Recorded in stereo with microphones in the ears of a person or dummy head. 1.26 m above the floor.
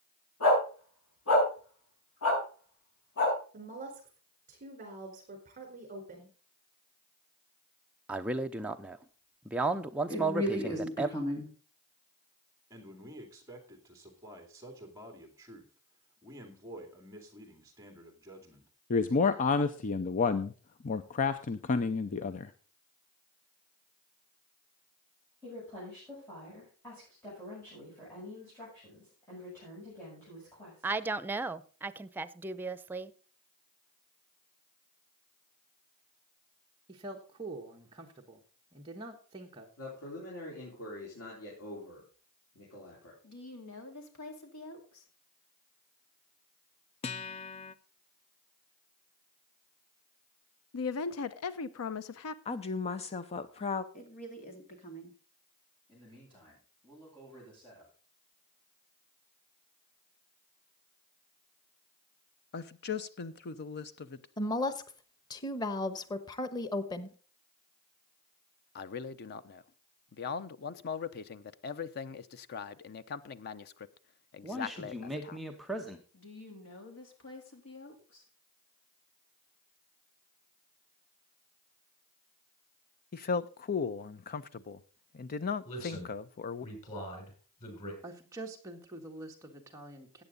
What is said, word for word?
The mollusk's two valves were partly open. I really do not know. Beyond once more It really repeating that isn't ev- becoming. And when we expect it to supply such a body of truth, we employ a misleading standard of judgment. There is more honesty in the one, more craft and cunning in the other. He replenished the fire, asked deferentially for any instructions, and returned again to his quest. I don't know, I confessed dubiously. He felt cool and comfortable, and did not think of... The preliminary inquiry is not yet over, Nicolaper. Do you know this place of the Oaks? The event had every promise of happiness. I drew myself up proud. It really isn't becoming. In the meantime, we'll look over the setup. I've just been through the list of it. The mollusk's two valves were partly open. I really do not know. Beyond once more repeating that everything is described in the accompanying manuscript exactly. Why should you make me a present? Do you know this place of the Oaks? He felt cool and comfortable, and did not Listen, think of or replied the great. I've just been through the list of Italian. Ca-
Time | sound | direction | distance
0.4 | a dog barking | 80° left | 7.5 m
3.5 | a woman speaking | 40° right (ahead or behind) | 4.5 m
8.1 | a man speaking | 10° right (ahead or behind) | 0.6 m
10.1 | a woman speaking | 15° left (ahead or behind) | 2.5 m
12.7 | a man speaking | 15° right (ahead or behind) | 2.5 m
18.9 | a man speaking | 40° left (ahead or behind) | 0.6 m
25.4 | a woman speaking | 10° left (ahead or behind) | 7 m
30.8 | a woman speaking | 10° right (ahead or behind) | 0.5 m
36.9 | a man speaking | 25° right (ahead or behind) | 1.2 m
39.8 | a man speaking | 75° left (ahead or behind) | 4 m
43.2 | a woman speaking | 80° left | 2.5 m
47.0 | a guitar | 30° left (ahead or behind) | 0.5 m
50.7 | a woman speaking | 75° left (ahead or behind) | 0.7 m
52.5 | a woman speaking | 30° left (ahead or behind) | 0.7 m
53.9 | a woman speaking | 35° left (ahead or behind) | 2.5 m
55.9 | a man speaking | 20° left (ahead or behind) | 9 m
62.5 | a woman speaking | 50° left (ahead or behind) | 0.8 m
64.4 | a woman speaking | 20° left (ahead or behind) | 1.0 m
68.8 | a man speaking | 55° left (ahead or behind) | 0.7 m
74.4 | a man speaking | 5° right (ahead or behind) | 1.2 m
76.1 | a woman speaking | 80° left | 3 m
83.1 | a man speaking | 40° left (ahead or behind) | 0.6 m
85.7 | a man speaking | 40° left (ahead or behind) | 7 m
88.0 | a woman speaking | 15° right (ahead or behind) | 1.6 m